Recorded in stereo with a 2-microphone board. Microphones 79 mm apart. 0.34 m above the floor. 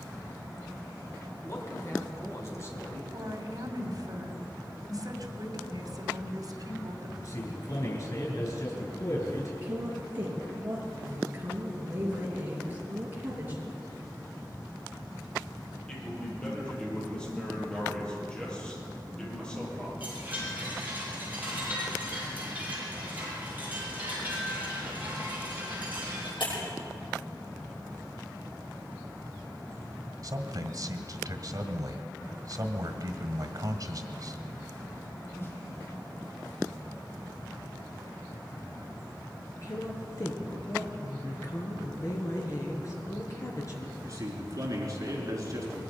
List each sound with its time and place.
1.4 s a man speaking: 35° left (ahead or behind), 4 m
3.1 s a woman speaking: 50° right (ahead or behind), 2.5 m
7.2 s a man speaking: 50° left (ahead or behind), 4 m
9.6 s a woman speaking: 20° right (ahead or behind), 7 m
15.9 s a man speaking: 10° left (ahead or behind), 10 m
20.0 s a chime: 20° right (ahead or behind), 9 m
26.4 s breaking glass: 85° left, 8 m
30.2 s a man speaking: 50° right (ahead or behind), 1.9 m
35.4 s a snare drum: 35° left (ahead or behind), 5 m
39.6 s a woman speaking: 45° left (ahead or behind), 4.5 m
44.0 s a man speaking: 40° right (ahead or behind), 4.5 m